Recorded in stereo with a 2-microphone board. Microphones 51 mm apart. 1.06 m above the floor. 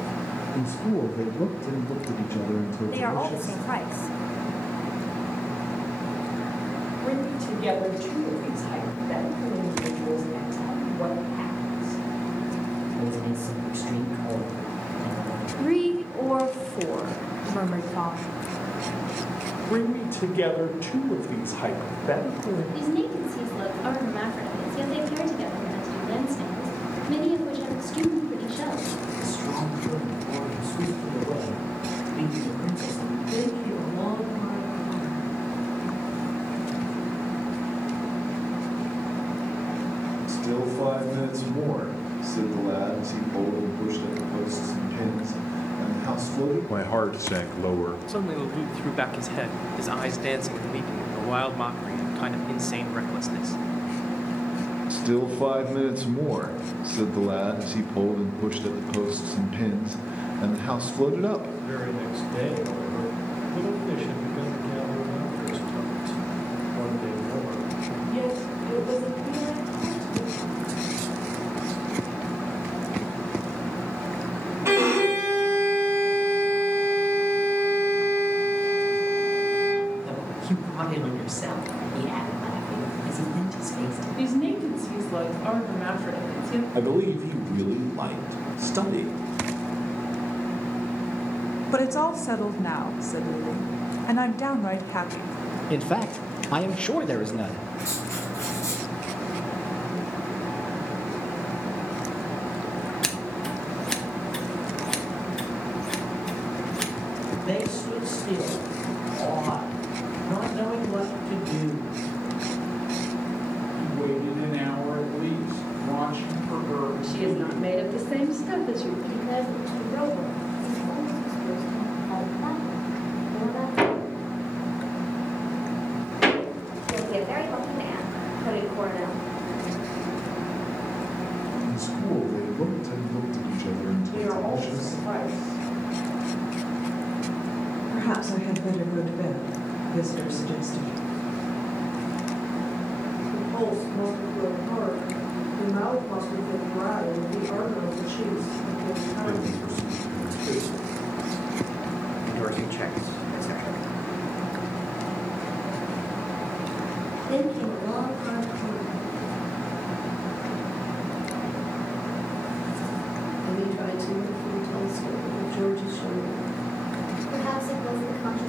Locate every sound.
0.6 s a man speaking: 50° left (ahead or behind), 0.6 m
2.9 s a woman speaking: 40° left (ahead or behind), 0.7 m
7.0 s a man speaking: 15° left (ahead or behind), 4.5 m
13.0 s a man speaking: 50° right (ahead or behind), 1.0 m
15.6 s a woman speaking: 10° left (ahead or behind), 0.9 m
19.7 s a man speaking: 45° left (ahead or behind), 1.1 m
22.7 s a woman speaking: 10° left (ahead or behind), 1.7 m
29.2 s a man speaking: 15° left (ahead or behind), 2 m
33.3 s a woman speaking: 55° left (ahead or behind), 1.9 m
40.3 s a man speaking: 80° right, 1.7 m
46.7 s a man speaking: 65° left (ahead or behind), 0.6 m
48.1 s a man speaking: 10° left (ahead or behind), 0.5 m
54.9 s a man speaking: 25° right (ahead or behind), 0.6 m
61.6 s a man speaking: 15° right (ahead or behind), 1.6 m
68.0 s a woman speaking: 15° left (ahead or behind), 2 m
74.7 s a violin: 60° right (ahead or behind), 2.5 m
80.0 s a woman speaking: 10° right (ahead or behind), 1.6 m
84.2 s a woman speaking: 5° left (ahead or behind), 2 m
86.8 s a man speaking: 55° right (ahead or behind), 1.0 m
91.7 s a woman speaking: 65° left (ahead or behind), 0.6 m
95.7 s a man speaking: 20° left (ahead or behind), 0.5 m
97.8 s writing: 75° left (ahead or behind), 3 m
103.0 s scissors: 10° left (ahead or behind), 1.0 m
107.4 s a man speaking: 15° left (ahead or behind), 2.5 m
113.8 s a woman speaking: 55° right (ahead or behind), 2.5 m
117.0 s a woman speaking: 15° right (ahead or behind), 1.4 m
119.0 s a woman speaking: 85° left, 2.5 m
123.8 s hammering: centre (ahead or behind), 3.5 m
126.9 s a woman speaking: 35° right (ahead or behind), 2 m
131.7 s a man speaking: 70° left (ahead or behind), 1.6 m
134.1 s a woman speaking: 10° right (ahead or behind), 4.5 m
137.9 s a woman speaking: 55° left (ahead or behind), 1.2 m
143.3 s a woman speaking: 60° left (ahead or behind), 3.5 m
149.2 s a man speaking: 45° right (ahead or behind), 3.5 m
152.3 s a man speaking: 55° left (ahead or behind), 1.1 m
157.3 s a woman speaking: 10° right (ahead or behind), 2.5 m
163.4 s a woman speaking: 55° left (ahead or behind), 2.5 m
167.3 s a woman speaking: 30° left (ahead or behind), 4 m